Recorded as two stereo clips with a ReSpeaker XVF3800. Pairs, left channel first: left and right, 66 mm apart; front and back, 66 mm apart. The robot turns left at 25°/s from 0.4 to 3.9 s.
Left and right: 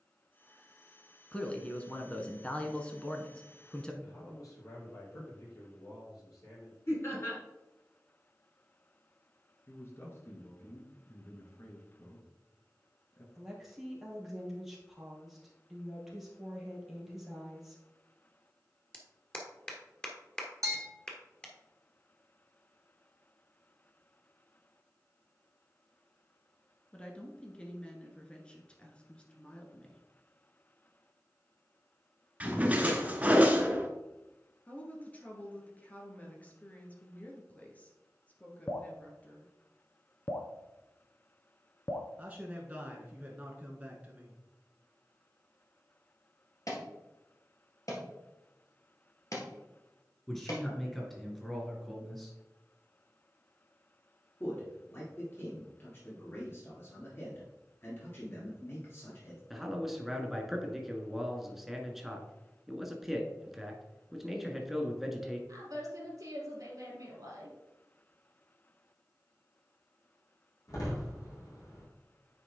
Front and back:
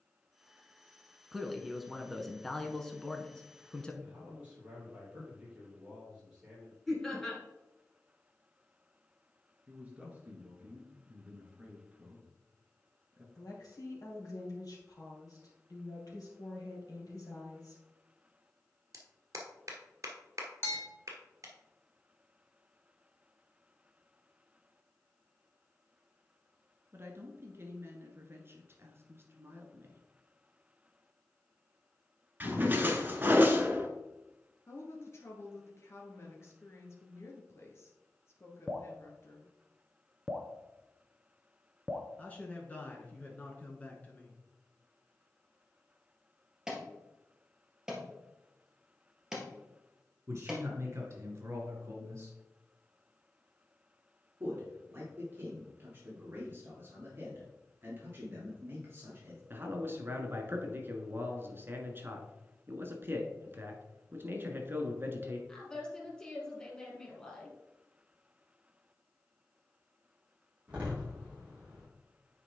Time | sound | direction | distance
1.3 | a man speaking | 105° left | 1.0 m
4.0 | a man speaking | 110° left | 4 m
6.9 | laughter | 80° left | 2 m
9.7 | a man speaking | 125° left | 1.9 m
13.3 | a woman speaking | 5° right | 3 m
18.9 | a clap | 165° left | 1.6 m
20.6 | a bell | 55° right | 2 m
26.9 | a woman speaking | 155° left | 1.3 m
32.4 | a splash | 140° right | 1.1 m
34.7 | a woman speaking | 30° left | 1.7 m
38.7 | dripping | 105° left | 0.7 m
42.2 | a man speaking | 45° right | 1.1 m
46.7 | an alarm | 100° left | 2 m
50.3 | a man speaking | 175° left | 2.5 m
54.4 | a man speaking | 135° left | 2.5 m
59.5 | a man speaking | 175° right | 1.2 m
65.5 | a woman speaking | 75° right | 2.5 m
70.7 | a door slam | 110° left | 4 m